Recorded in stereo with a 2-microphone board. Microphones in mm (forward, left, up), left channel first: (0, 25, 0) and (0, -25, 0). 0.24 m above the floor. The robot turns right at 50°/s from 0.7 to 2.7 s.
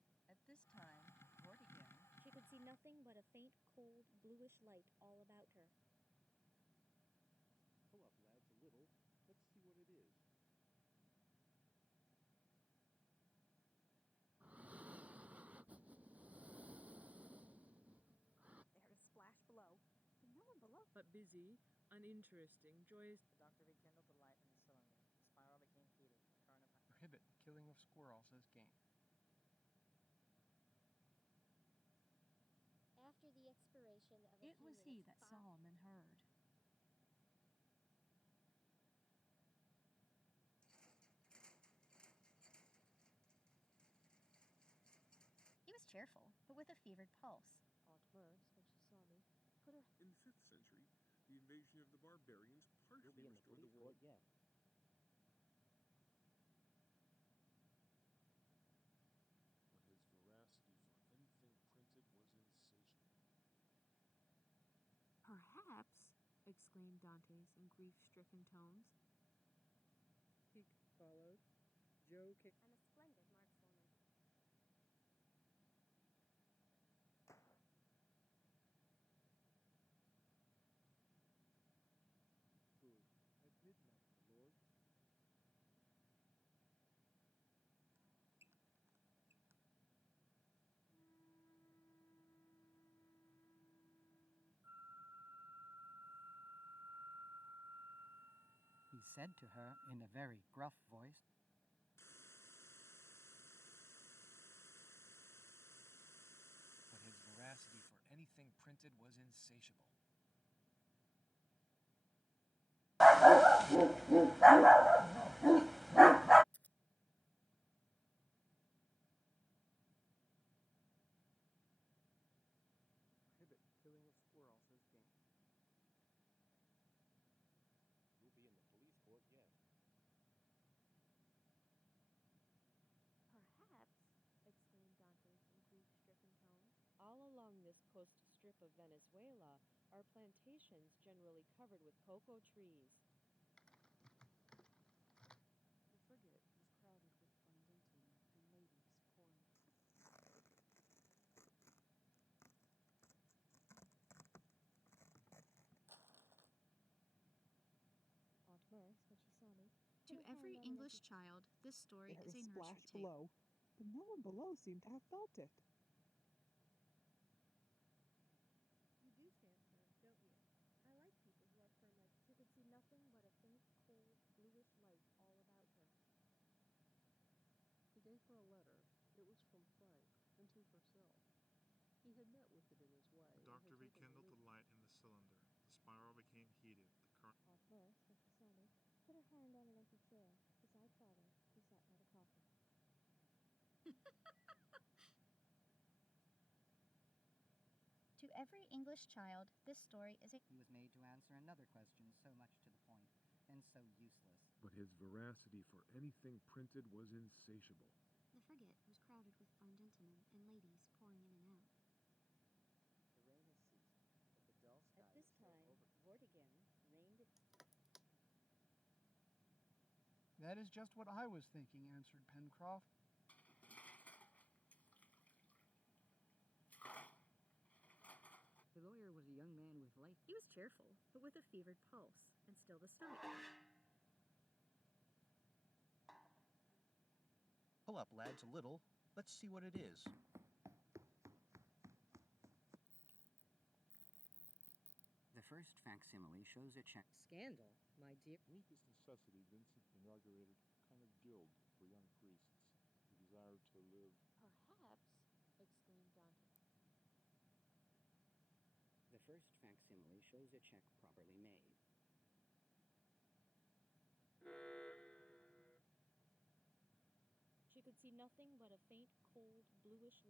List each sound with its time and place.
0.3 s a woman speaking: 145° left; by 2.1 s 145° right
2.2 s a woman speaking: 35° right (ahead or behind); by 5.8 s 55° right (ahead or behind)
7.9 s a man speaking: 15° right (ahead or behind)
14.4 s breathing: 30° right (ahead or behind)
18.7 s a woman speaking: 35° left (ahead or behind)
20.9 s a woman speaking: 40° right (ahead or behind)
23.3 s a man speaking: 55° left (ahead or behind)
26.9 s a man speaking: 30° left (ahead or behind)
33.0 s a woman speaking: 5° right (ahead or behind)
34.4 s a woman speaking: centre (ahead or behind)
40.6 s a rattle: 15° left (ahead or behind)
45.7 s a woman speaking: 15° left (ahead or behind)
47.8 s a woman speaking: 15° left (ahead or behind)
50.0 s a man speaking: 60° left (ahead or behind)
53.0 s a man speaking: 50° left (ahead or behind)
59.7 s a man speaking: 5° right (ahead or behind)
65.2 s a woman speaking: 60° left (ahead or behind)
70.5 s a woman speaking: 50° left (ahead or behind)
72.6 s a woman speaking: 65° left (ahead or behind)
77.3 s a gunshot: 80° left
82.8 s a man speaking: 45° left (ahead or behind)
88.0 s a squeak: 55° right (ahead or behind)
90.9 s a flute: 80° left
94.6 s a flute: 50° right (ahead or behind)
98.9 s a man speaking: 40° right (ahead or behind)
102.0 s a hiss: 65° left (ahead or behind)
106.9 s a man speaking: 15° left (ahead or behind)
113.0 s a dog barking: centre (ahead or behind)
116.5 s scissors: 35° left (ahead or behind)
123.3 s a man speaking: 50° left (ahead or behind)
128.2 s a man speaking: 70° right (ahead or behind)
133.3 s a woman speaking: 20° left (ahead or behind)
137.0 s a woman speaking: 30° right (ahead or behind)
143.6 s typing on a keyboard: 15° left (ahead or behind)
145.9 s a woman speaking: centre (ahead or behind)
149.6 s tearing paper: 55° left (ahead or behind)
155.9 s crumpling: 50° right (ahead or behind)
158.4 s a woman speaking: 10° right (ahead or behind)
160.1 s a woman speaking: 5° left (ahead or behind)
162.1 s a woman speaking: 75° left (ahead or behind)
169.0 s a woman speaking: 70° right (ahead or behind)
172.2 s a woman speaking: 50° left (ahead or behind)
177.9 s a woman speaking: 15° left (ahead or behind)
183.4 s a man speaking: centre (ahead or behind)
187.4 s a woman speaking: 65° left (ahead or behind)
193.8 s a giggle: 15° right (ahead or behind)
198.2 s a woman speaking: 25° left (ahead or behind)
200.5 s a man speaking: 35° right (ahead or behind)
204.6 s a man speaking: 35° left (ahead or behind)
208.3 s a woman speaking: 15° right (ahead or behind)
213.2 s a man speaking: 65° right (ahead or behind)
215.0 s a woman speaking: 55° right (ahead or behind)
217.4 s crushing: 10° right (ahead or behind)
220.4 s a man speaking: 25° left (ahead or behind)
223.3 s cutlery clinking: 35° left (ahead or behind)
228.8 s a man speaking: 30° right (ahead or behind)
230.3 s a woman speaking: 45° right (ahead or behind)
233.0 s dishes clattering: centre (ahead or behind)
237.9 s a man speaking: 5° right (ahead or behind)
239.8 s running footsteps: 55° right (ahead or behind); by 242.8 s 85° right
242.9 s a camera shutter: 55° right (ahead or behind)
245.3 s a man speaking: 50° right (ahead or behind)
247.1 s a man speaking: 5° right (ahead or behind)
248.5 s a man speaking: 20° left (ahead or behind)
254.4 s a woman speaking: 10° left (ahead or behind)
256.6 s a ringtone: 75° left (ahead or behind)
259.1 s a man speaking: 40° right (ahead or behind)
264.4 s an alarm: 20° left (ahead or behind)
267.7 s a woman speaking: 40° right (ahead or behind)